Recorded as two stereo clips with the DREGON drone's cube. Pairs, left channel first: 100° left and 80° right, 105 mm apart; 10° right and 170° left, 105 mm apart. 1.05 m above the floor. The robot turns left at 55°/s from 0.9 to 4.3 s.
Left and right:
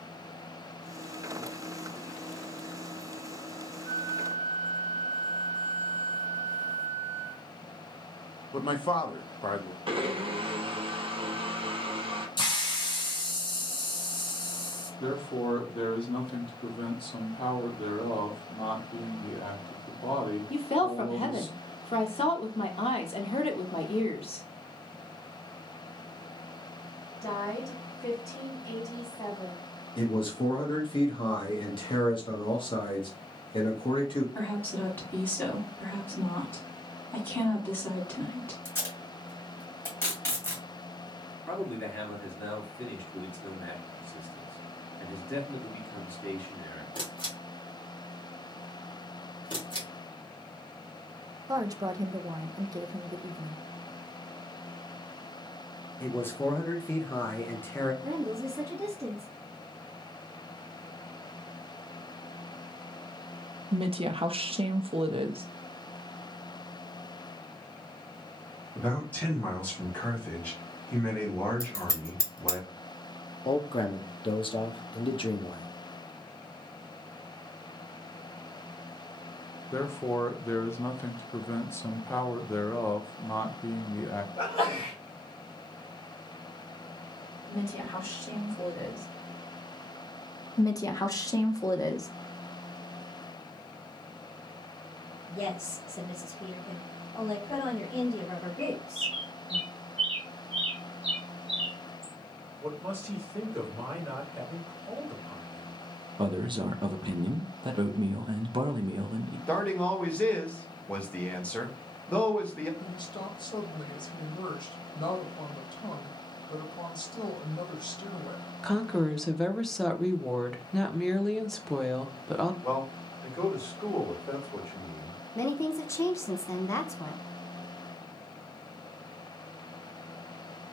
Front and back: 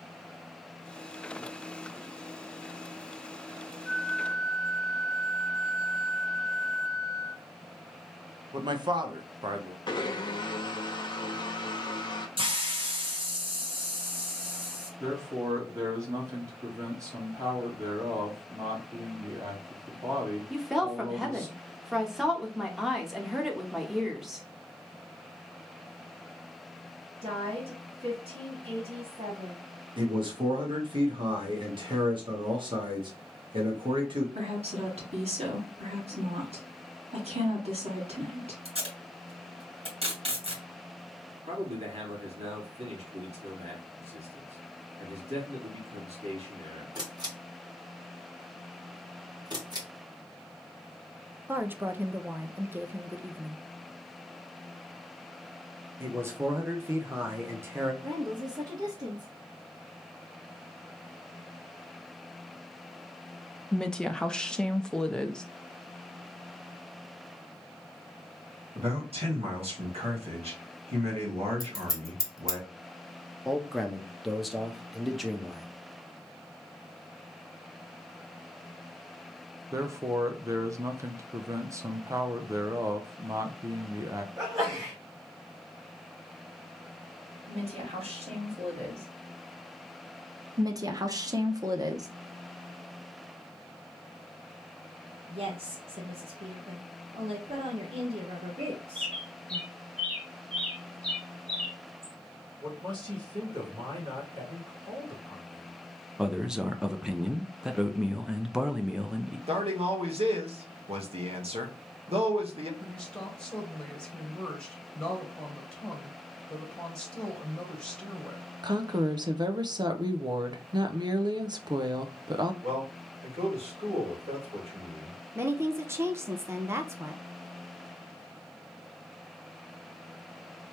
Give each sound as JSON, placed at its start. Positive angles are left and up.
{"t": 3.9, "sound": "a flute", "azimuth_deg": 60, "distance_m": 0.5}
{"t": 8.5, "sound": "a man speaking", "azimuth_deg": 130, "distance_m": 0.7}
{"t": 9.9, "sound": "a blender", "azimuth_deg": -50, "distance_m": 0.6}
{"t": 12.4, "sound": "a hiss", "azimuth_deg": 140, "distance_m": 1.1}
{"t": 15.0, "sound": "a man speaking", "azimuth_deg": 115, "distance_m": 1.6}
{"t": 20.5, "sound": "a woman speaking", "azimuth_deg": 80, "distance_m": 0.9}
{"t": 27.2, "sound": "a woman speaking", "azimuth_deg": 155, "distance_m": 2.5}
{"t": 30.0, "sound": "a man speaking", "azimuth_deg": 130, "distance_m": 1.0}
{"t": 34.4, "sound": "a woman speaking", "azimuth_deg": 170, "distance_m": 2.0}
{"t": 38.6, "sound": "tape being pulled", "azimuth_deg": 165, "distance_m": 2.0}
{"t": 41.5, "sound": "a man speaking", "azimuth_deg": 170, "distance_m": 2.0}
{"t": 47.0, "sound": "a camera shutter", "azimuth_deg": 125, "distance_m": 1.8}
{"t": 51.5, "sound": "a woman speaking", "azimuth_deg": -120, "distance_m": 0.5}
{"t": 56.0, "sound": "a man speaking", "azimuth_deg": 130, "distance_m": 0.7}
{"t": 58.0, "sound": "a woman speaking", "azimuth_deg": -140, "distance_m": 1.0}
{"t": 63.7, "sound": "a woman speaking", "azimuth_deg": -95, "distance_m": 0.6}
{"t": 68.8, "sound": "a man speaking", "azimuth_deg": 170, "distance_m": 2.0}
{"t": 71.6, "sound": "scissors", "azimuth_deg": 40, "distance_m": 1.0}
{"t": 73.5, "sound": "a man speaking", "azimuth_deg": 80, "distance_m": 0.7}
{"t": 79.7, "sound": "a man speaking", "azimuth_deg": 135, "distance_m": 0.5}
{"t": 84.4, "sound": "a sneeze", "azimuth_deg": 115, "distance_m": 2.0}
{"t": 87.5, "sound": "a woman speaking", "azimuth_deg": 165, "distance_m": 2.0}
{"t": 90.6, "sound": "a woman speaking", "azimuth_deg": 130, "distance_m": 0.6}
{"t": 95.3, "sound": "a woman speaking", "azimuth_deg": 160, "distance_m": 1.0}
{"t": 98.6, "sound": "a bird", "azimuth_deg": -95, "distance_m": 1.2}
{"t": 102.6, "sound": "a man speaking", "azimuth_deg": -145, "distance_m": 1.3}
{"t": 106.2, "sound": "a man speaking", "azimuth_deg": -105, "distance_m": 0.5}
{"t": 109.5, "sound": "a man speaking", "azimuth_deg": 175, "distance_m": 1.0}
{"t": 112.8, "sound": "a woman speaking", "azimuth_deg": 70, "distance_m": 1.2}
{"t": 118.6, "sound": "a woman speaking", "azimuth_deg": -175, "distance_m": 0.5}
{"t": 122.6, "sound": "a man speaking", "azimuth_deg": 160, "distance_m": 2.0}
{"t": 125.3, "sound": "a woman speaking", "azimuth_deg": 125, "distance_m": 0.6}